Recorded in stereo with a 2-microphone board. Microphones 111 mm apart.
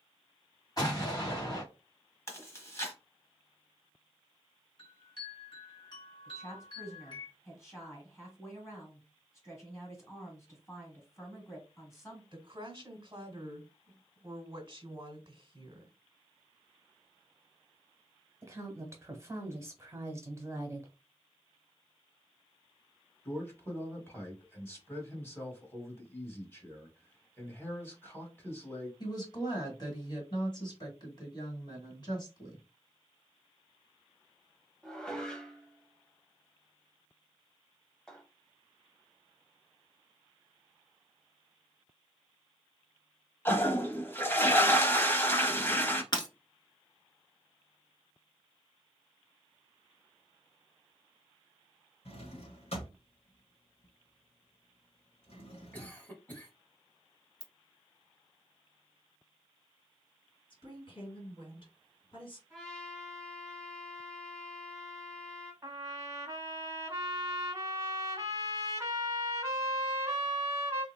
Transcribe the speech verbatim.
The trapped prisoner had shied halfway around, stretching out its arms to find a firmer grip on something. The crash and clatter were what she wanted to hear. The Count looked profoundly surprised and delighted. George put on a pipe and spread himself over the easy chair, and Harris cocked his leg. He was glad that he had not suspected the young men unjustly. Spring came and went, but his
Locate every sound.
0.8 s an explosion: 35° left (ahead or behind), 1.4 m
2.3 s chewing: 25° left (ahead or behind), 1.3 m
4.8 s a chime: 45° left (ahead or behind), 2 m
6.3 s a woman speaking: 25° left (ahead or behind), 2.0 m
12.3 s a woman speaking: 30° right (ahead or behind), 1.2 m
18.4 s a woman speaking: 25° right (ahead or behind), 1.1 m
23.2 s a man speaking: 20° left (ahead or behind), 1.3 m
29.0 s a woman speaking: 40° left (ahead or behind), 1.8 m
34.8 s dishes clattering: 5° left (ahead or behind), 0.7 m
43.5 s a toilet flushing: 20° left (ahead or behind), 0.7 m
46.1 s breaking glass: 45° left (ahead or behind), 1.1 m
52.0 s a drawer: 65° left (ahead or behind), 1.3 m
55.7 s a cough: 15° left (ahead or behind), 1.3 m
57.4 s a ringtone: 35° left (ahead or behind), 1.1 m
60.5 s a woman speaking: 45° left (ahead or behind), 2.5 m
62.5 s a trumpet: 5° left (ahead or behind), 1.7 m
65.6 s a trumpet: 30° right (ahead or behind), 1.1 m